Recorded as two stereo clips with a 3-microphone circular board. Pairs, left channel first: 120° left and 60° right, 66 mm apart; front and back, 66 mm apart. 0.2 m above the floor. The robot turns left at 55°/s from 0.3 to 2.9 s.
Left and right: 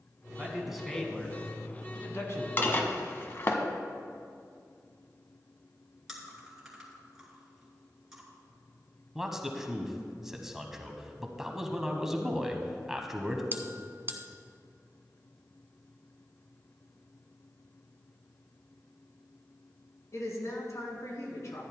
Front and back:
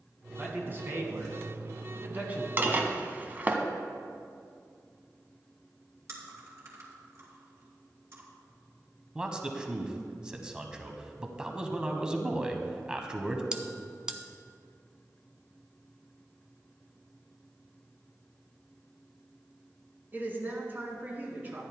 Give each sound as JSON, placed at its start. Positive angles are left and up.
{"t": 0.3, "sound": "a man speaking", "azimuth_deg": -120, "distance_m": 1.8}
{"t": 2.6, "sound": "dishes clattering", "azimuth_deg": 155, "distance_m": 1.0}
{"t": 6.1, "sound": "chewing", "azimuth_deg": -145, "distance_m": 3.5}
{"t": 9.2, "sound": "a man speaking", "azimuth_deg": -130, "distance_m": 1.0}
{"t": 13.5, "sound": "a bell", "azimuth_deg": -105, "distance_m": 0.7}
{"t": 20.1, "sound": "a woman speaking", "azimuth_deg": 130, "distance_m": 2.5}